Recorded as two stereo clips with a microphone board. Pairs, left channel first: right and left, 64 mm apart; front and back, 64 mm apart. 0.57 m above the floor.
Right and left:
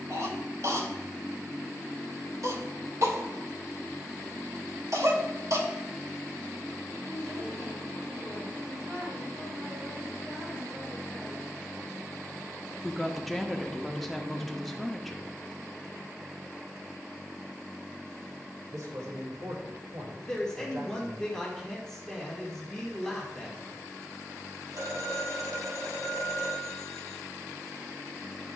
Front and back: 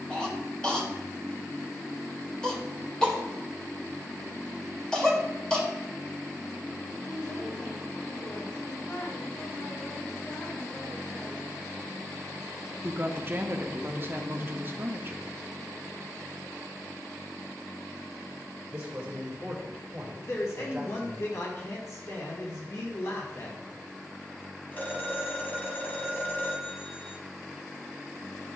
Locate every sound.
0.1 s a cough: 75° left, 2.5 m
7.0 s a woman speaking: 30° left, 3 m
12.8 s a woman speaking: 175° right, 0.9 m
18.7 s a man speaking: 105° left, 3 m
20.1 s a man speaking: 10° right, 1.8 m
24.7 s a phone ringing: 55° left, 2.5 m